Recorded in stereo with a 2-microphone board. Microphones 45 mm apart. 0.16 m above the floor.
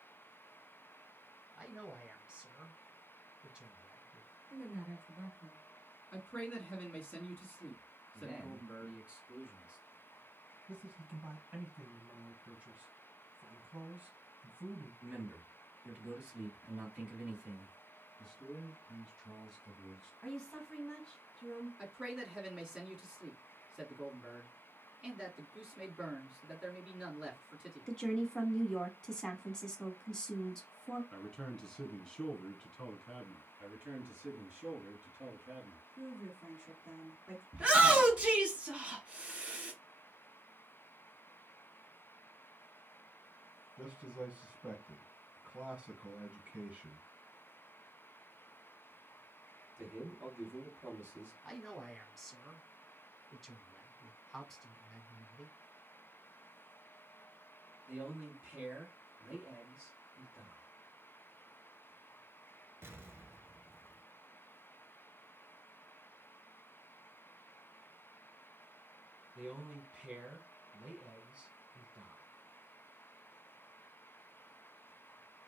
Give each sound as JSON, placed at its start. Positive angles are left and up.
{"t": 1.6, "sound": "a man speaking", "side_deg": -20, "distance_m": 1.2}
{"t": 4.5, "sound": "a woman speaking", "side_deg": -45, "distance_m": 3.0}
{"t": 6.1, "sound": "a man speaking", "side_deg": 45, "distance_m": 2.0}
{"t": 8.1, "sound": "a man speaking", "side_deg": -25, "distance_m": 1.6}
{"t": 10.7, "sound": "a man speaking", "side_deg": -35, "distance_m": 1.4}
{"t": 15.0, "sound": "a man speaking", "side_deg": -30, "distance_m": 2.5}
{"t": 18.2, "sound": "a man speaking", "side_deg": 15, "distance_m": 1.8}
{"t": 20.2, "sound": "a woman speaking", "side_deg": 20, "distance_m": 1.8}
{"t": 21.8, "sound": "a man speaking", "side_deg": -20, "distance_m": 1.5}
{"t": 27.9, "sound": "a woman speaking", "side_deg": 15, "distance_m": 1.1}
{"t": 31.1, "sound": "a man speaking", "side_deg": 15, "distance_m": 1.4}
{"t": 33.6, "sound": "a man speaking", "side_deg": -55, "distance_m": 3.0}
{"t": 36.0, "sound": "a woman speaking", "side_deg": -30, "distance_m": 2.5}
{"t": 37.5, "sound": "a shout", "side_deg": -25, "distance_m": 1.1}
{"t": 43.8, "sound": "a man speaking", "side_deg": -25, "distance_m": 1.2}
{"t": 49.8, "sound": "a man speaking", "side_deg": -50, "distance_m": 2.5}
{"t": 51.4, "sound": "a man speaking", "side_deg": 5, "distance_m": 1.1}
{"t": 57.9, "sound": "a man speaking", "side_deg": -50, "distance_m": 2.5}
{"t": 62.8, "sound": "an explosion", "side_deg": -65, "distance_m": 0.7}
{"t": 69.3, "sound": "a man speaking", "side_deg": -25, "distance_m": 1.1}